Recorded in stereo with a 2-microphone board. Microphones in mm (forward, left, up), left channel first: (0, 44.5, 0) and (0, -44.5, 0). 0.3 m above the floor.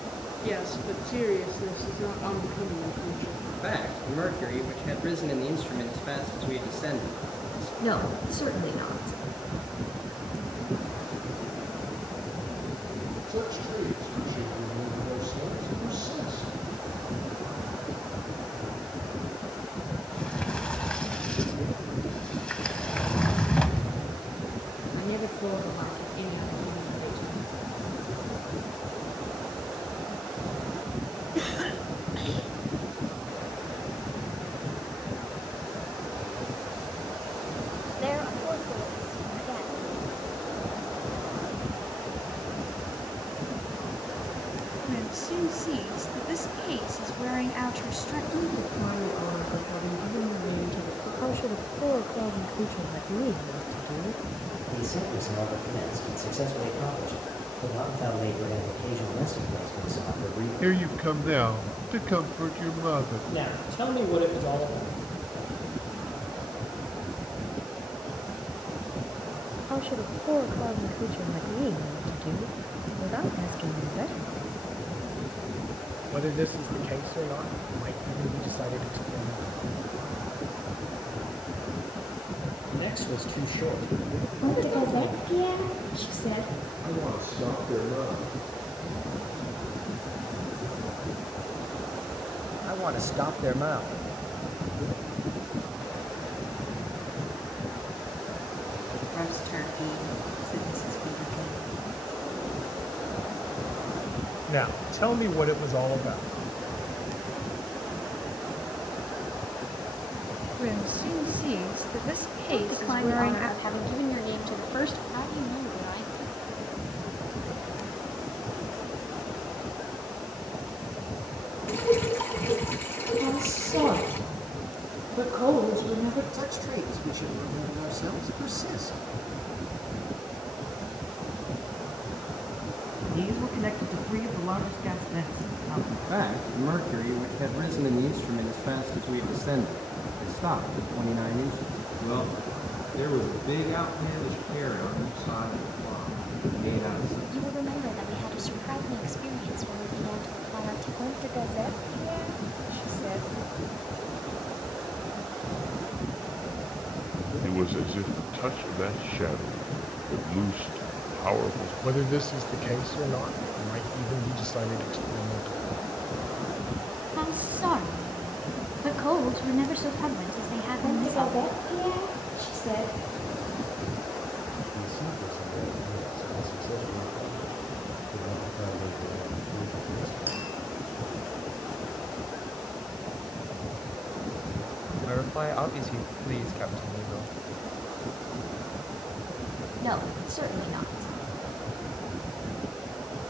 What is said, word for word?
Yes, but seriousness is not unbecoming in a creature. In fact, Mercury, which had risen in the instrument as fast as we had descended. No, certainly not. Such trees are chiefly over their slopes and persist. I never thought of life in any other human creature. There are four floors, again. We'll soon see that this case is wearing out your strength. The climate article having given the name to the proportion of four thousand creatures like me have to do. The sentence and other feats can successfully accomplish it, but not without labor and occasional resting place for the sought for breathing. Here you've come now to comfort your mother. Now, tell me what it was all about. How should a poor clouding creature like me know what to do without asking my better ones? Whether this is the case or not might even be decided experimentally. The next was too short. Want to go back, Pierre? She said. I want to stop there now. I want to stop their mouth. Roast turkey, said Missus Peterkin. Now, tell me what it was all about. We'll soon see that this case is wearing out. Having given your name to the first. How do you know what I think? How sorry. The colds we never. Such traits which have prevented ourselves persist. These were connected to three of the largest gas vents. How? In fact, Mercury, which had risen in the instrument as fast as we had descended, had stopped at twenty-nine inches. Well, there was a big outlandish parrot on each side of the clock, made out of some... You will remember that we had a surprising experience when we began to apply our... Want the Gazette, Pierre? She said. It was as if the touch of that shadow had loosed a powerful... Whether this is the case or not might even be decided experimentally. How sorry I am. The colds were never so prevalent as they have been this summer. Want the Gazette, Pierre? She said. The ascent of some other planets can be successfully accomplished, but not without labor and occasional resting. My reply obviously pleased Captain Nemo. No, certainly not.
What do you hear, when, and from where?
0.4 s a woman speaking: centre (ahead or behind), 3.5 m; by 3.3 s 35° left (ahead or behind), 5 m
3.4 s a man speaking: 5° left (ahead or behind), 5.5 m
7.8 s a woman speaking: 65° left (ahead or behind), 4.5 m
13.3 s a man speaking: 50° right (ahead or behind), 8.5 m
19.9 s a sliding door: 10° left (ahead or behind), 1.7 m
24.9 s a woman speaking: 70° left (ahead or behind), 4 m
31.3 s a cough: centre (ahead or behind), 2 m
38.0 s a woman speaking: 5° right (ahead or behind), 1.4 m
44.9 s a woman speaking: centre (ahead or behind), 2.5 m
48.3 s a woman speaking: 70° left (ahead or behind), 4.5 m
51.2 s a woman speaking: 30° left (ahead or behind), 1.0 m
54.7 s a man speaking: 30° left (ahead or behind), 9.5 m
60.6 s a man speaking: 20° right (ahead or behind), 1.1 m
63.3 s a woman speaking: 70° left (ahead or behind), 7.5 m
69.7 s a woman speaking: 15° right (ahead or behind), 1.4 m
76.1 s a man speaking: 20° right (ahead or behind), 1.3 m
82.7 s a man speaking: 70° left (ahead or behind), 5 m
84.4 s a woman speaking: 70° left (ahead or behind), 4.5 m
86.8 s a man speaking: 25° right (ahead or behind), 5.5 m
92.7 s a man speaking: 30° right (ahead or behind), 1.4 m
99.1 s a woman speaking: 25° left (ahead or behind), 2.5 m
104.5 s a woman speaking: 40° left (ahead or behind), 1.4 m
110.6 s a woman speaking: 15° right (ahead or behind), 1.2 m
112.5 s a woman speaking: 55° left (ahead or behind), 2 m
115.1 s a woman speaking: 55° left (ahead or behind), 2 m
121.7 s dripping: 25° left (ahead or behind), 1.7 m
123.2 s a woman speaking: 35° right (ahead or behind), 8.5 m
126.3 s a man speaking: 45° right (ahead or behind), 3.5 m
133.1 s a man speaking: 20° right (ahead or behind), 2.5 m
135.9 s a man speaking: 50° right (ahead or behind), 2.0 m
142.0 s a man speaking: 60° left (ahead or behind), 3.5 m
147.3 s a woman speaking: 5° right (ahead or behind), 2 m
151.0 s a woman speaking: 20° right (ahead or behind), 1.2 m
157.4 s a man speaking: 15° right (ahead or behind), 1.0 m
161.8 s a man speaking: 10° left (ahead or behind), 0.9 m
167.2 s a woman speaking: 15° right (ahead or behind), 2.5 m
170.8 s a woman speaking: 20° left (ahead or behind), 8 m
174.7 s a man speaking: 65° left (ahead or behind), 8.5 m
180.3 s tapping: 25° right (ahead or behind), 5.5 m
185.1 s a man speaking: 10° left (ahead or behind), 1.1 m
189.8 s a woman speaking: 60° right (ahead or behind), 3 m